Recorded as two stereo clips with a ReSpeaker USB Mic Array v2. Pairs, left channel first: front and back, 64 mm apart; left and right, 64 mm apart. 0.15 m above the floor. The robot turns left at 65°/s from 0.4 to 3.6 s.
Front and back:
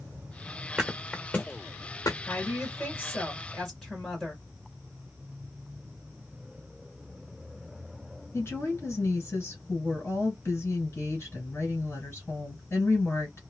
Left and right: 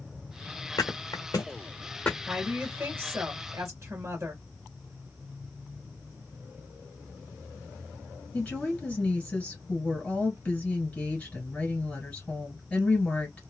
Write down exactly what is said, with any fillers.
Why do you think so? Asked her mother. He joined his nieces, who were all busy engaged in writing letters home, and remarked,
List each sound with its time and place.
0.8 s a thud: 100° left, 1.3 m; by 2.2 s 15° left, 1.3 m
2.3 s a woman speaking: 10° left, 1.9 m; by 4.5 s 80° right, 1.9 m
8.3 s a woman speaking: 35° left, 1.9 m